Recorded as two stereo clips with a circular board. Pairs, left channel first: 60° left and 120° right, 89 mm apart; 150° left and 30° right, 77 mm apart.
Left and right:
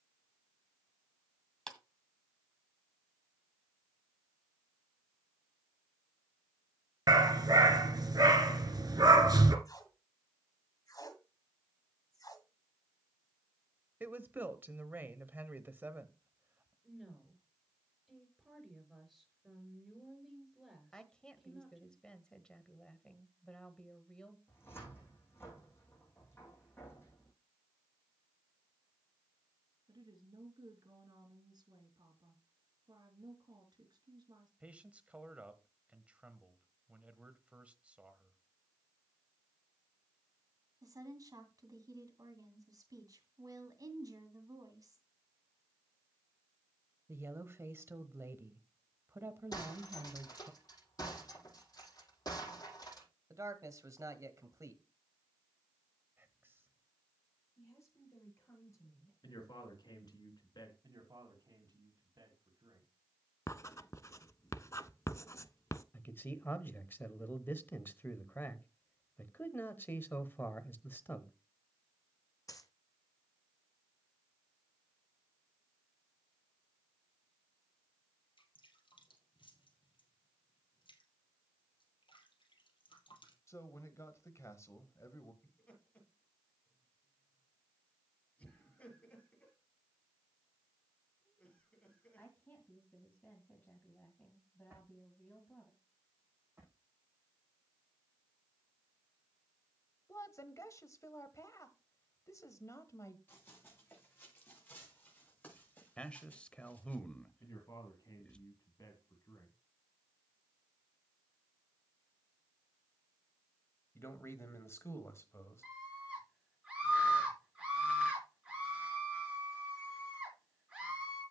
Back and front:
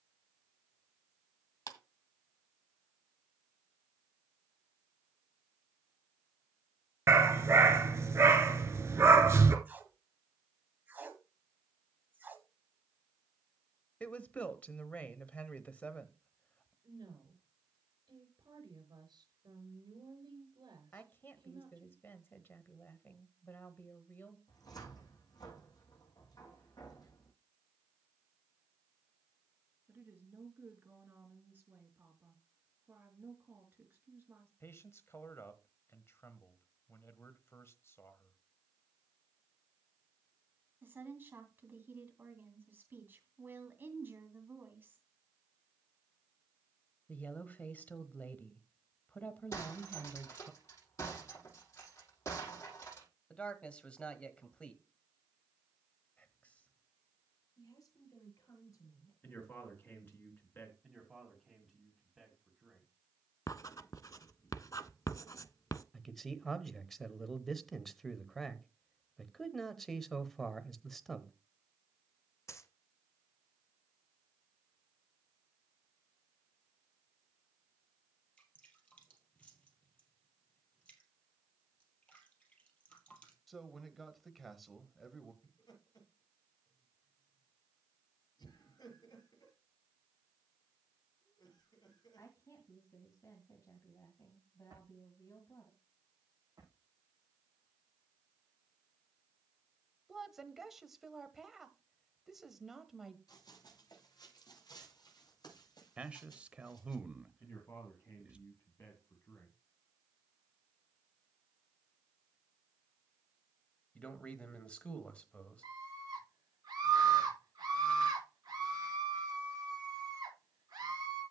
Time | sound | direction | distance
1.7 | a clap | 140° left | 2.0 m
7.1 | a dog barking | 80° right | 1.7 m
9.7 | tape being pulled | 30° left | 1.8 m
14.0 | a woman speaking | 160° right | 1.0 m
16.8 | a woman speaking | 40° right | 4.5 m
20.9 | a woman speaking | 130° left | 1.3 m
24.5 | a cupboard door | 120° left | 5 m
29.9 | a woman speaking | 90° right | 3.5 m
34.6 | a man speaking | 170° left | 1.2 m
40.8 | a woman speaking | 85° right | 2.5 m
47.1 | a woman speaking | 160° right | 1.2 m
49.5 | breaking glass | 105° left | 7 m
53.3 | a man speaking | 145° right | 1.5 m
56.2 | whispering | 160° right | 1.3 m
57.6 | a woman speaking | 115° left | 6 m
59.2 | a man speaking | 90° left | 4.5 m
60.8 | a man speaking | 105° right | 2.5 m
63.5 | writing | 110° left | 0.6 m
65.9 | a man speaking | 65° left | 0.9 m
72.5 | a dropped coin | 105° left | 0.8 m
78.4 | dripping | 80° left | 2.5 m
83.5 | a man speaking | 60° left | 1.3 m
85.4 | laughter | 130° left | 6.5 m
92.2 | a woman speaking | 125° left | 2 m
94.7 | a drawer | 60° right | 6.5 m
100.1 | a woman speaking | 55° left | 1.2 m
103.3 | running footsteps | 125° left | 5.5 m
106.0 | a man speaking | 5° left | 0.9 m
107.4 | a man speaking | 105° left | 2 m
114.0 | a man speaking | 90° left | 1.6 m
115.6 | a scream | 45° right | 4.5 m